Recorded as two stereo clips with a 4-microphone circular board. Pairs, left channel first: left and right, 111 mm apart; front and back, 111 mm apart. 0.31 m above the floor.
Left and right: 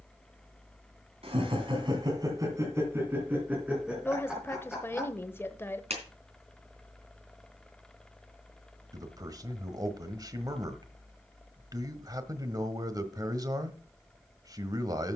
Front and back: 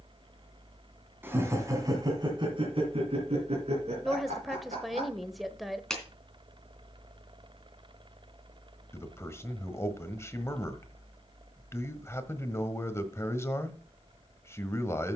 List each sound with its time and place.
1.2 s laughter: 110° right, 2.5 m; by 5.0 s 175° left, 4.5 m
4.0 s a woman speaking: 90° left, 0.9 m
5.9 s a clap: 85° right, 3 m
8.9 s a man speaking: 55° right, 1.3 m